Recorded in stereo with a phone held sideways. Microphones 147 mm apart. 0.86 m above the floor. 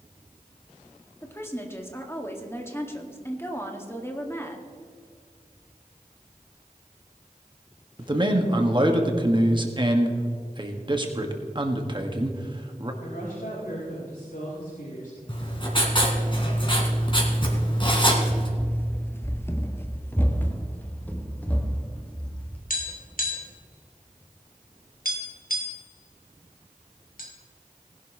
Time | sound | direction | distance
1.2 | a woman speaking | 15° left (ahead or behind) | 1.8 m
8.0 | a man speaking | 35° right (ahead or behind) | 1.6 m
13.0 | a woman speaking | 85° left | 4.5 m
15.3 | writing | 35° left (ahead or behind) | 3 m
18.6 | running footsteps | 10° left (ahead or behind) | 0.9 m
22.7 | tapping | 75° left (ahead or behind) | 3 m